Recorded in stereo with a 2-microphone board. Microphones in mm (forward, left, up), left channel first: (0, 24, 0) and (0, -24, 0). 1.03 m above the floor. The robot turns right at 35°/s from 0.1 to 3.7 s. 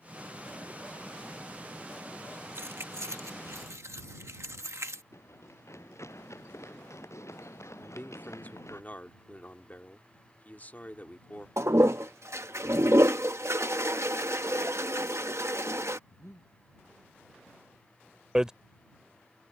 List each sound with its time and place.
2.5 s keys jangling: 55° right (ahead or behind); by 5.0 s 80° right
5.1 s running footsteps: 80° left; by 8.8 s 85° left
7.8 s a man speaking: 35° left (ahead or behind)
11.6 s a toilet flushing: 75° right (ahead or behind)
16.1 s breathing: 80° left
18.4 s hammering: 15° right (ahead or behind)